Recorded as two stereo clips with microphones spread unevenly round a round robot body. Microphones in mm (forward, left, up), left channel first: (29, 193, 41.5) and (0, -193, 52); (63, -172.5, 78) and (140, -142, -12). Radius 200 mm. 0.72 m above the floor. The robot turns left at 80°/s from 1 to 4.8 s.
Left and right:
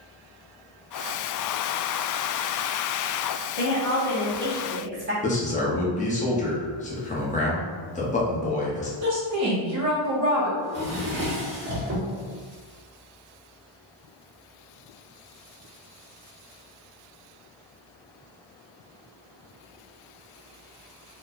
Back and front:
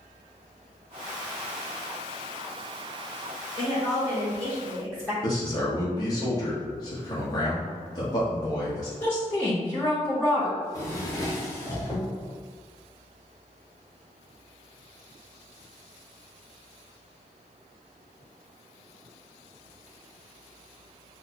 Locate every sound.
3.6 s a woman speaking: 65° left, 1.2 m; by 5.1 s 35° right, 1.2 m
5.2 s a man speaking: 60° left, 0.7 m
9.0 s a woman speaking: 45° right, 1.0 m
10.6 s a drawer: 155° right, 0.5 m